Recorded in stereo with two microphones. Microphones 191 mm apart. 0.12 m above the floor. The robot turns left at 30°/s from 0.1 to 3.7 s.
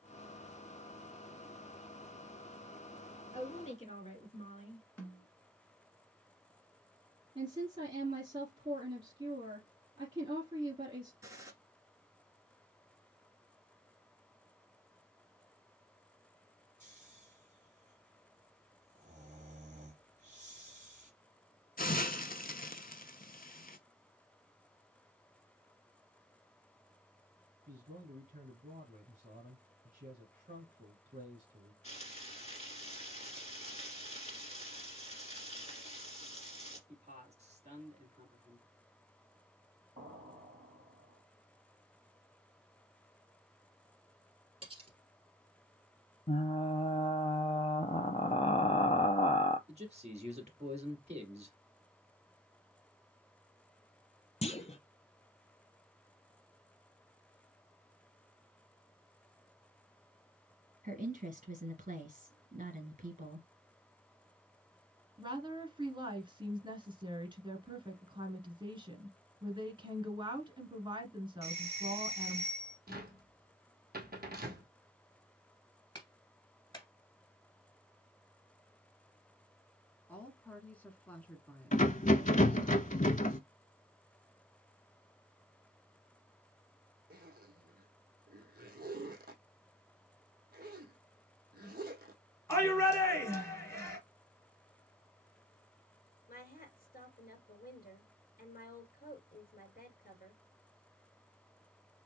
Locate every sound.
3.3 s a woman speaking: 35° left (ahead or behind), 2.0 m
5.0 s a snare drum: 10° left (ahead or behind), 1.6 m
7.3 s a woman speaking: 25° right (ahead or behind), 1.6 m
11.2 s a gunshot: 15° right (ahead or behind), 1.5 m
16.8 s snoring: 40° right (ahead or behind), 2.5 m
21.8 s a hiss: 50° left (ahead or behind), 0.6 m
27.7 s a man speaking: 40° right (ahead or behind), 1.7 m
31.8 s frying: 35° left (ahead or behind), 1.8 m
36.9 s a man speaking: 35° right (ahead or behind), 2.5 m
40.0 s an explosion: 45° right (ahead or behind), 2.5 m
44.6 s cutlery clinking: 30° right (ahead or behind), 1.7 m
46.3 s frying: 30° left (ahead or behind), 0.6 m
49.7 s a man speaking: 35° right (ahead or behind), 2.5 m
54.4 s a clunk: 35° left (ahead or behind), 0.6 m
60.8 s a woman speaking: 40° right (ahead or behind), 2 m
65.2 s a woman speaking: 25° right (ahead or behind), 1.3 m
71.4 s a doorbell: 35° right (ahead or behind), 3 m
72.9 s a cupboard door: 55° right (ahead or behind), 1.2 m
76.0 s a clap: 25° left (ahead or behind), 1.9 m
80.1 s a woman speaking: 10° left (ahead or behind), 1.0 m
81.7 s a rattle: 40° left (ahead or behind), 0.5 m
87.1 s a zipper: 55° right (ahead or behind), 1.5 m
92.5 s a shout: 15° left (ahead or behind), 1.9 m
96.3 s a woman speaking: 50° left (ahead or behind), 1.9 m